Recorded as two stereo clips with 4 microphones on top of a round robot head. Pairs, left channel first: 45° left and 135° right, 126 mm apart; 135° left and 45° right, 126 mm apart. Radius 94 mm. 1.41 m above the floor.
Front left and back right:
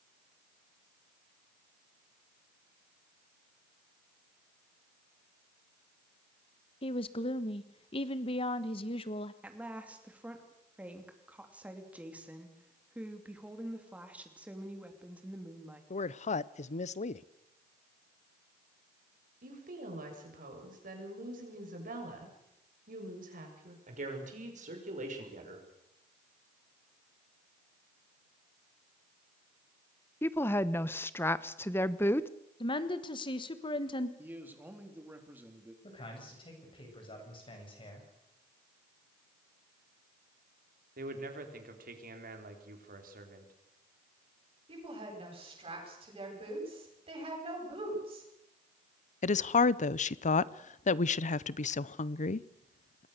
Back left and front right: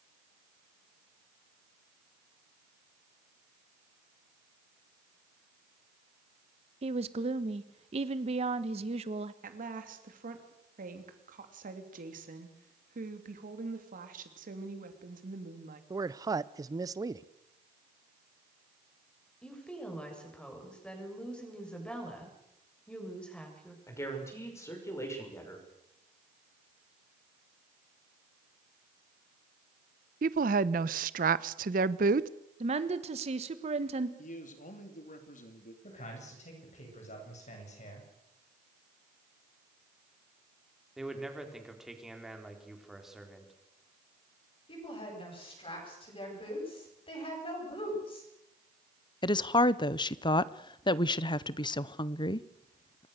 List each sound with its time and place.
6.8 s a woman speaking: 5° right, 1.2 m
9.4 s a woman speaking: 55° right, 3 m
15.9 s a man speaking: 15° left, 0.7 m
19.4 s a woman speaking: 145° right, 6.5 m
23.9 s a woman speaking: 160° right, 6 m
30.2 s a woman speaking: 25° right, 0.7 m
32.6 s a woman speaking: 10° right, 1.5 m
34.2 s a man speaking: 150° left, 3.5 m
35.8 s a man speaking: 100° left, 7.5 m
41.0 s a man speaking: 135° right, 4 m
44.7 s a woman speaking: straight behind, 9.5 m
49.2 s a woman speaking: 75° left, 0.7 m